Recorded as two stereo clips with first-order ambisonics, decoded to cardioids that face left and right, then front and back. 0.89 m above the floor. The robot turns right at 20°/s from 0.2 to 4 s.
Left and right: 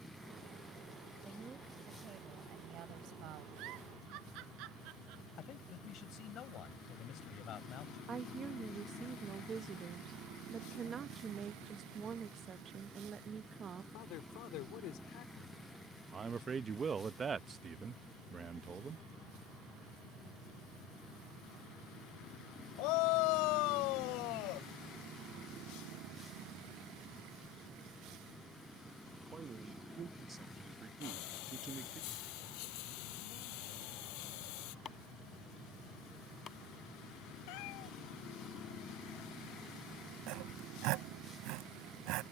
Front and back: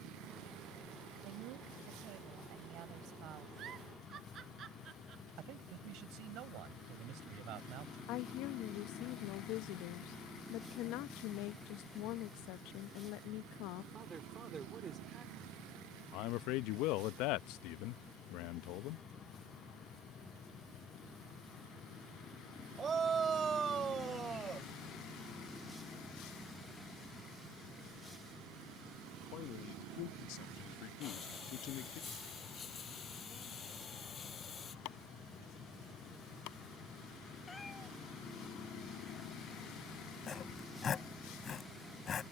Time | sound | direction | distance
1.2 | a woman speaking | 170° right | ?
3.6 | a giggle | 130° right | ?
5.4 | a man speaking | 145° left | ?
8.1 | a woman speaking | 25° right | ?
13.9 | a man speaking | 115° left | ?
16.1 | a man speaking | 20° right | ?
22.8 | a shout | 115° left | ?
29.3 | a man speaking | 25° right | ?
31.0 | breathing | 70° left | ?
34.9 | chopping | 25° left | ?
37.5 | a cat meowing | 80° left | ?
40.3 | sawing | 70° right | ?